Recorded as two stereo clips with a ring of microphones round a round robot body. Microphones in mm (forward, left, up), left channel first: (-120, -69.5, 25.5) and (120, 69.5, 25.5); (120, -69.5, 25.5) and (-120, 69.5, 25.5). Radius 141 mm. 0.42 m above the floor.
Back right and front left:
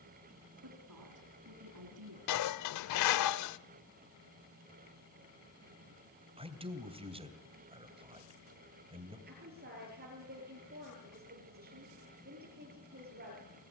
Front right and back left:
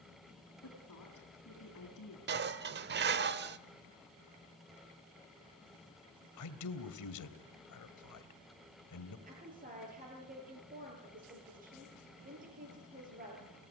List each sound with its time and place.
0.6 s a woman speaking: 5° left, 4 m
2.3 s dishes clattering: 160° right, 0.9 m
6.4 s a man speaking: 40° right, 2.5 m
9.3 s a woman speaking: 90° left, 9 m